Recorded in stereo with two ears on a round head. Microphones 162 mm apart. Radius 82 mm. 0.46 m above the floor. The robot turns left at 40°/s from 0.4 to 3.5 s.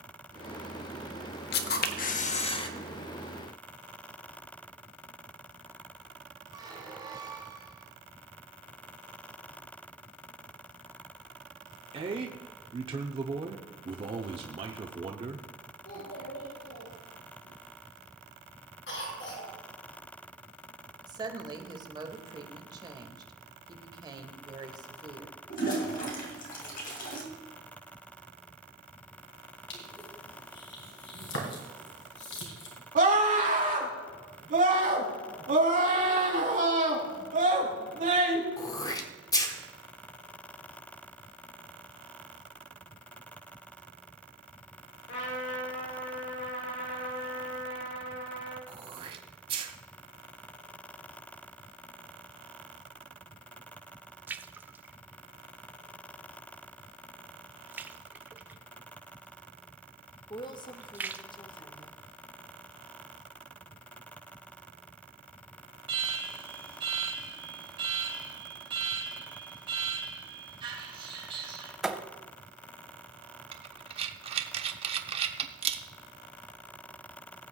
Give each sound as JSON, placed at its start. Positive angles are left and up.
{"t": 1.5, "sound": "a camera shutter", "azimuth_deg": 75, "distance_m": 1.0}
{"t": 6.5, "sound": "a squeak", "side_deg": -20, "distance_m": 1.8}
{"t": 11.9, "sound": "a man speaking", "side_deg": -30, "distance_m": 0.9}
{"t": 15.8, "sound": "a child speaking", "side_deg": 75, "distance_m": 6.5}
{"t": 18.9, "sound": "a cough", "side_deg": 75, "distance_m": 5.0}
{"t": 21.0, "sound": "a woman speaking", "side_deg": -25, "distance_m": 1.5}
{"t": 25.5, "sound": "a toilet flushing", "side_deg": 55, "distance_m": 2.5}
{"t": 29.7, "sound": "crushing", "side_deg": 75, "distance_m": 3.0}
{"t": 33.0, "sound": "a scream", "side_deg": -50, "distance_m": 3.5}
{"t": 38.6, "sound": "throat clearing", "side_deg": 20, "distance_m": 1.2}
{"t": 45.1, "sound": "a trumpet", "side_deg": 70, "distance_m": 6.5}
{"t": 48.7, "sound": "throat clearing", "side_deg": -30, "distance_m": 1.2}
{"t": 54.3, "sound": "a splash", "side_deg": -10, "distance_m": 0.5}
{"t": 60.3, "sound": "a woman speaking", "side_deg": 25, "distance_m": 0.9}
{"t": 65.9, "sound": "an alarm", "side_deg": -30, "distance_m": 3.0}
{"t": 71.8, "sound": "a thud", "side_deg": -5, "distance_m": 0.7}
{"t": 73.5, "sound": "breathing", "side_deg": -35, "distance_m": 0.9}